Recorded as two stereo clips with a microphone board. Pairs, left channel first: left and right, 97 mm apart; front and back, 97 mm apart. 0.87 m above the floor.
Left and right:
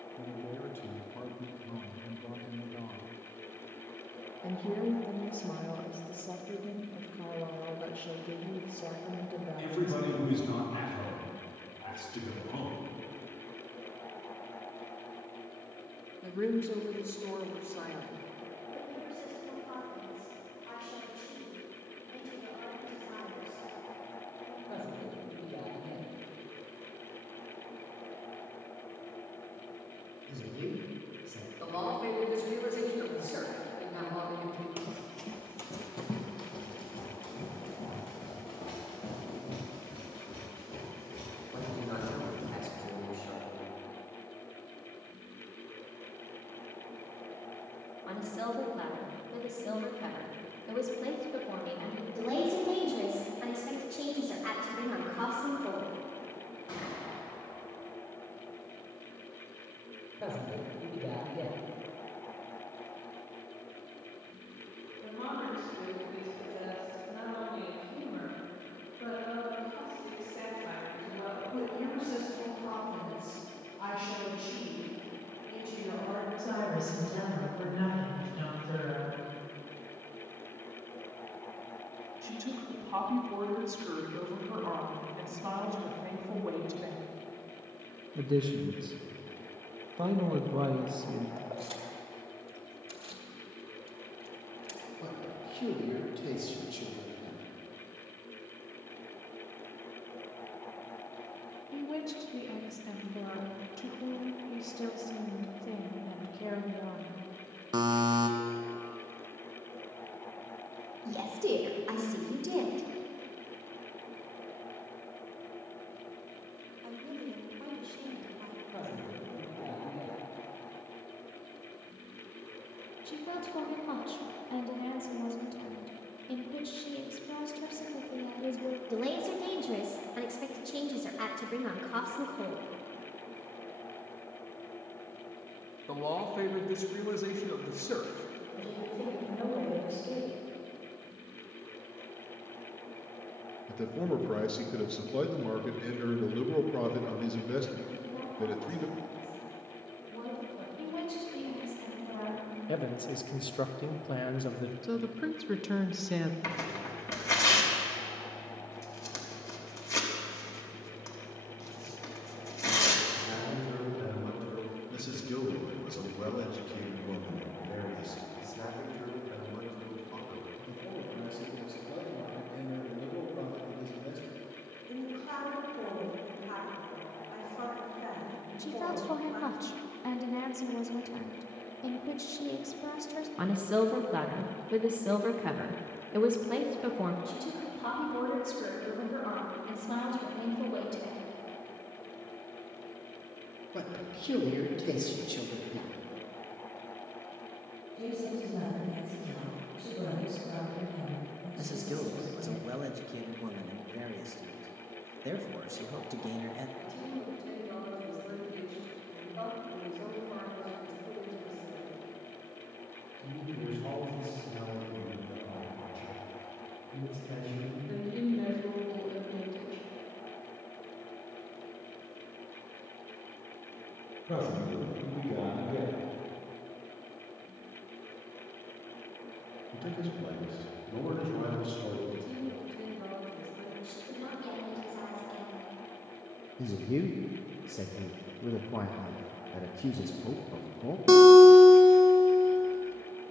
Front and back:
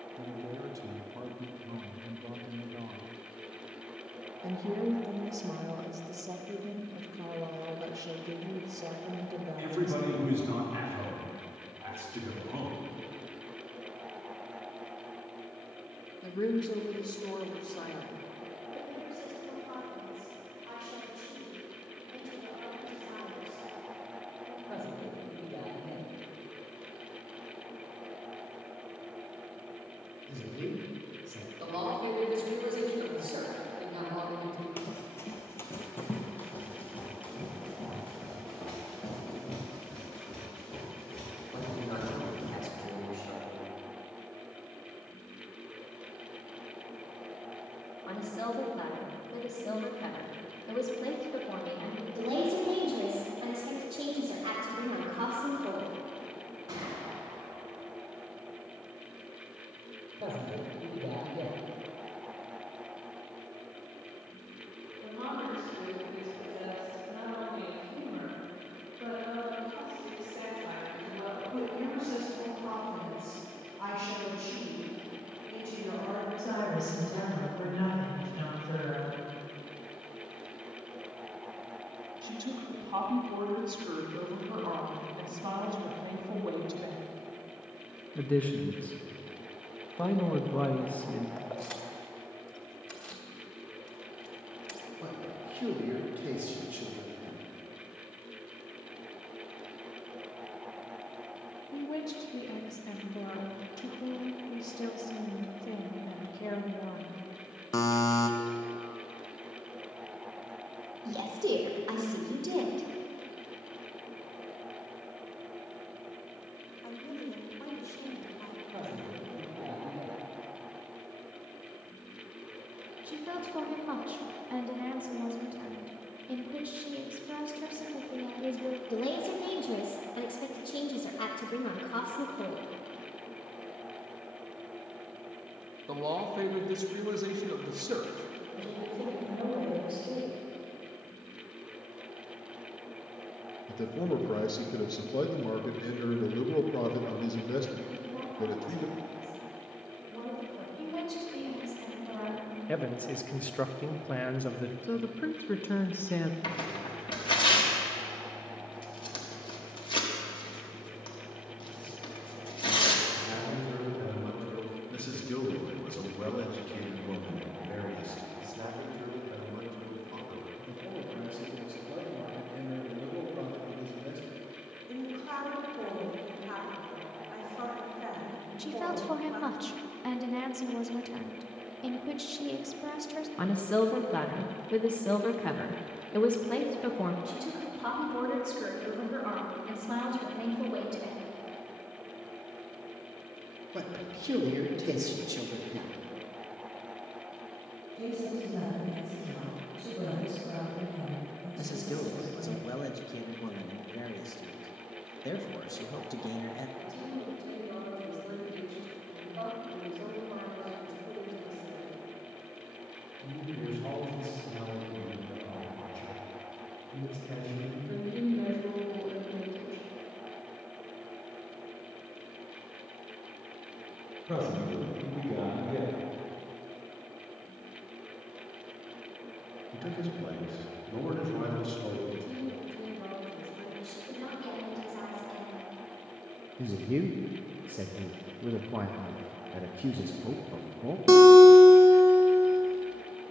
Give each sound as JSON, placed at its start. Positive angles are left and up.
{"t": 0.2, "sound": "a man speaking", "azimuth_deg": 145, "distance_m": 0.8}
{"t": 4.4, "sound": "a woman speaking", "azimuth_deg": 155, "distance_m": 1.0}
{"t": 9.6, "sound": "a man speaking", "azimuth_deg": 115, "distance_m": 2.0}
{"t": 16.2, "sound": "a woman speaking", "azimuth_deg": 30, "distance_m": 1.2}
{"t": 18.7, "sound": "a woman speaking", "azimuth_deg": 120, "distance_m": 3.0}
{"t": 24.7, "sound": "a man speaking", "azimuth_deg": 85, "distance_m": 3.0}
{"t": 30.3, "sound": "a man speaking", "azimuth_deg": -75, "distance_m": 1.6}
{"t": 31.6, "sound": "a man speaking", "azimuth_deg": 160, "distance_m": 3.0}
{"t": 34.8, "sound": "running footsteps", "azimuth_deg": -45, "distance_m": 0.9}
{"t": 41.5, "sound": "a man speaking", "azimuth_deg": 50, "distance_m": 3.0}
{"t": 48.1, "sound": "a woman speaking", "azimuth_deg": 45, "distance_m": 1.9}
{"t": 52.1, "sound": "a woman speaking", "azimuth_deg": 175, "distance_m": 1.9}
{"t": 56.7, "sound": "a gunshot", "azimuth_deg": 130, "distance_m": 3.0}
{"t": 60.2, "sound": "a man speaking", "azimuth_deg": 175, "distance_m": 3.5}
{"t": 65.0, "sound": "a woman speaking", "azimuth_deg": 120, "distance_m": 3.0}
{"t": 71.5, "sound": "a woman speaking", "azimuth_deg": 80, "distance_m": 3.5}
{"t": 76.4, "sound": "a woman speaking", "azimuth_deg": 50, "distance_m": 4.0}
{"t": 82.2, "sound": "a woman speaking", "azimuth_deg": -150, "distance_m": 1.5}
{"t": 88.2, "sound": "a man speaking", "azimuth_deg": -70, "distance_m": 0.8}
{"t": 91.4, "sound": "keys jangling", "azimuth_deg": -80, "distance_m": 1.1}
{"t": 95.0, "sound": "a man speaking", "azimuth_deg": 105, "distance_m": 2.0}
{"t": 101.7, "sound": "a woman speaking", "azimuth_deg": 45, "distance_m": 1.3}
{"t": 107.7, "sound": "a buzzer", "azimuth_deg": -50, "distance_m": 0.6}
{"t": 111.0, "sound": "a woman speaking", "azimuth_deg": -145, "distance_m": 1.3}
{"t": 116.8, "sound": "a woman speaking", "azimuth_deg": -55, "distance_m": 1.4}
{"t": 118.7, "sound": "a man speaking", "azimuth_deg": 135, "distance_m": 2.0}
{"t": 123.0, "sound": "a woman speaking", "azimuth_deg": 105, "distance_m": 1.1}
{"t": 128.9, "sound": "a woman speaking", "azimuth_deg": 10, "distance_m": 0.9}
{"t": 135.9, "sound": "a man speaking", "azimuth_deg": 145, "distance_m": 0.9}
{"t": 138.6, "sound": "a woman speaking", "azimuth_deg": 155, "distance_m": 3.0}
{"t": 143.7, "sound": "a man speaking", "azimuth_deg": 15, "distance_m": 0.9}
{"t": 147.9, "sound": "a woman speaking", "azimuth_deg": 85, "distance_m": 3.5}
{"t": 150.8, "sound": "a woman speaking", "azimuth_deg": 90, "distance_m": 3.5}
{"t": 152.7, "sound": "a man speaking", "azimuth_deg": 75, "distance_m": 0.6}
{"t": 154.8, "sound": "a woman speaking", "azimuth_deg": -5, "distance_m": 0.5}
{"t": 156.4, "sound": "tearing paper", "azimuth_deg": 30, "distance_m": 1.1}
{"t": 163.1, "sound": "a man speaking", "azimuth_deg": 115, "distance_m": 3.0}
{"t": 164.9, "sound": "a man speaking", "azimuth_deg": 75, "distance_m": 1.5}
{"t": 168.4, "sound": "a man speaking", "azimuth_deg": 140, "distance_m": 1.9}
{"t": 170.6, "sound": "a man speaking", "azimuth_deg": 105, "distance_m": 1.4}
{"t": 174.9, "sound": "a woman speaking", "azimuth_deg": 100, "distance_m": 3.0}
{"t": 178.6, "sound": "a woman speaking", "azimuth_deg": 95, "distance_m": 0.6}
{"t": 183.4, "sound": "a woman speaking", "azimuth_deg": -40, "distance_m": 0.6}
{"t": 187.2, "sound": "a woman speaking", "azimuth_deg": 100, "distance_m": 2.5}
{"t": 193.7, "sound": "a man speaking", "azimuth_deg": 130, "distance_m": 1.2}
{"t": 197.9, "sound": "a woman speaking", "azimuth_deg": 95, "distance_m": 4.0}
{"t": 201.6, "sound": "a man speaking", "azimuth_deg": -40, "distance_m": 0.8}
{"t": 206.8, "sound": "a woman speaking", "azimuth_deg": 135, "distance_m": 3.5}
{"t": 213.2, "sound": "a man speaking", "azimuth_deg": 80, "distance_m": 4.5}
{"t": 217.9, "sound": "a woman speaking", "azimuth_deg": 120, "distance_m": 2.5}
{"t": 224.3, "sound": "a man speaking", "azimuth_deg": 90, "distance_m": 2.5}
{"t": 229.7, "sound": "a man speaking", "azimuth_deg": 85, "distance_m": 2.0}
{"t": 232.1, "sound": "a woman speaking", "azimuth_deg": 115, "distance_m": 3.0}
{"t": 233.8, "sound": "a woman speaking", "azimuth_deg": 90, "distance_m": 4.0}
{"t": 236.6, "sound": "a man speaking", "azimuth_deg": 120, "distance_m": 0.6}
{"t": 241.1, "sound": "a guitar", "azimuth_deg": -140, "distance_m": 0.8}